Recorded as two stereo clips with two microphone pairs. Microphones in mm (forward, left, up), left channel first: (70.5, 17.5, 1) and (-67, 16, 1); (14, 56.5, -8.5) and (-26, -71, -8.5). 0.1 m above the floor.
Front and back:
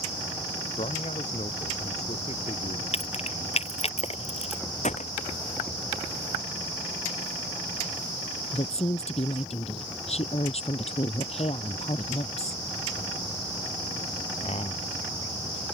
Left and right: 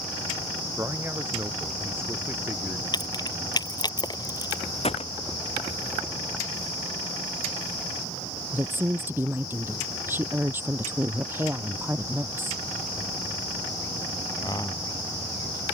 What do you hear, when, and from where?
0.8 s a man speaking: 35° right
2.9 s keys jangling: 20° left
4.8 s a gunshot: 30° left
8.5 s a woman speaking: 35° right
14.4 s a man speaking: 20° left